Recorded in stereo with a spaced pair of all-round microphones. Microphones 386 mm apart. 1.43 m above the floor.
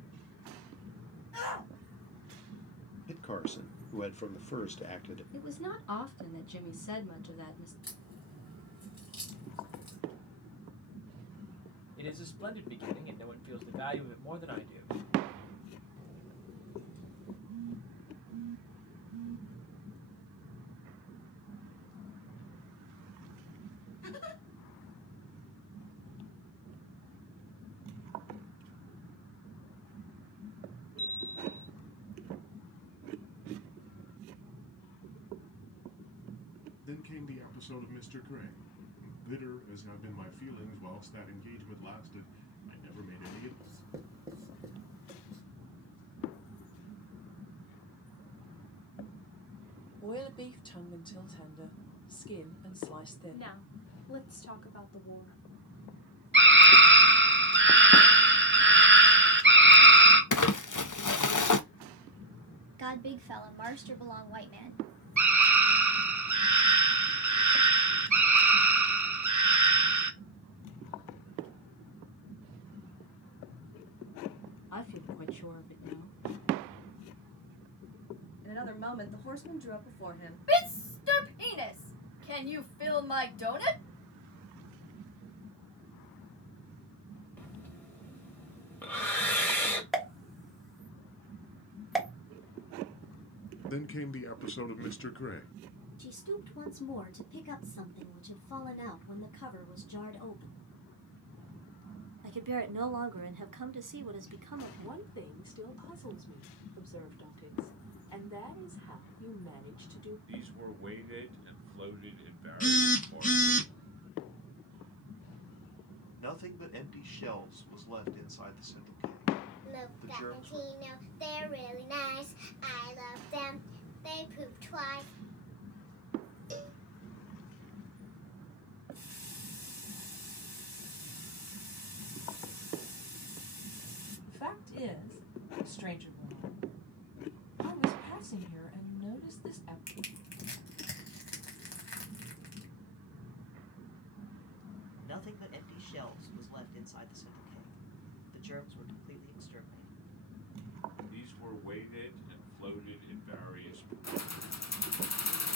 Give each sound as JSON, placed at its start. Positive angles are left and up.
{"t": 1.3, "sound": "a shout", "side_deg": 75, "distance_m": 1.9}
{"t": 3.1, "sound": "a man speaking", "side_deg": 15, "distance_m": 0.6}
{"t": 5.3, "sound": "a woman speaking", "side_deg": 45, "distance_m": 1.3}
{"t": 7.8, "sound": "a crack", "side_deg": 60, "distance_m": 2.5}
{"t": 12.0, "sound": "a man speaking", "side_deg": 10, "distance_m": 1.3}
{"t": 16.0, "sound": "footsteps", "side_deg": 20, "distance_m": 1.9}
{"t": 17.5, "sound": "a phone buzzing", "side_deg": -85, "distance_m": 0.5}
{"t": 24.0, "sound": "a giggle", "side_deg": 35, "distance_m": 2.5}
{"t": 31.0, "sound": "a chime", "side_deg": 25, "distance_m": 2.0}
{"t": 36.8, "sound": "a man speaking", "side_deg": 30, "distance_m": 2.5}
{"t": 43.6, "sound": "writing", "side_deg": -10, "distance_m": 1.0}
{"t": 50.0, "sound": "a woman speaking", "side_deg": 10, "distance_m": 1.2}
{"t": 53.3, "sound": "a woman speaking", "side_deg": 35, "distance_m": 1.2}
{"t": 56.3, "sound": "a scream", "side_deg": -25, "distance_m": 0.9}
{"t": 60.3, "sound": "crumpling", "side_deg": 50, "distance_m": 0.5}
{"t": 62.8, "sound": "a woman speaking", "side_deg": -80, "distance_m": 0.8}
{"t": 65.2, "sound": "a scream", "side_deg": -45, "distance_m": 0.7}
{"t": 74.7, "sound": "a woman speaking", "side_deg": 50, "distance_m": 0.8}
{"t": 78.4, "sound": "a woman speaking", "side_deg": 25, "distance_m": 1.2}
{"t": 80.5, "sound": "a shout", "side_deg": 80, "distance_m": 1.6}
{"t": 87.4, "sound": "breathing", "side_deg": 5, "distance_m": 1.2}
{"t": 89.9, "sound": "a pop", "side_deg": 0, "distance_m": 0.7}
{"t": 93.7, "sound": "a man speaking", "side_deg": 30, "distance_m": 0.6}
{"t": 96.0, "sound": "a woman speaking", "side_deg": 45, "distance_m": 1.4}
{"t": 102.2, "sound": "a woman speaking", "side_deg": -50, "distance_m": 0.7}
{"t": 104.8, "sound": "a woman speaking", "side_deg": 75, "distance_m": 2.5}
{"t": 110.3, "sound": "a man speaking", "side_deg": -30, "distance_m": 0.9}
{"t": 112.6, "sound": "a phone buzzing", "side_deg": 20, "distance_m": 0.8}
{"t": 116.2, "sound": "a man speaking", "side_deg": 60, "distance_m": 1.4}
{"t": 119.7, "sound": "singing", "side_deg": 25, "distance_m": 1.8}
{"t": 126.5, "sound": "a cowbell", "side_deg": -20, "distance_m": 0.6}
{"t": 128.9, "sound": "a running tap", "side_deg": 65, "distance_m": 2.5}
{"t": 134.3, "sound": "a woman speaking", "side_deg": 75, "distance_m": 2.0}
{"t": 139.9, "sound": "crushing", "side_deg": 80, "distance_m": 1.2}
{"t": 145.0, "sound": "a man speaking", "side_deg": 55, "distance_m": 1.0}
{"t": 151.1, "sound": "a man speaking", "side_deg": 60, "distance_m": 2.0}
{"t": 154.0, "sound": "keys jangling", "side_deg": 40, "distance_m": 0.5}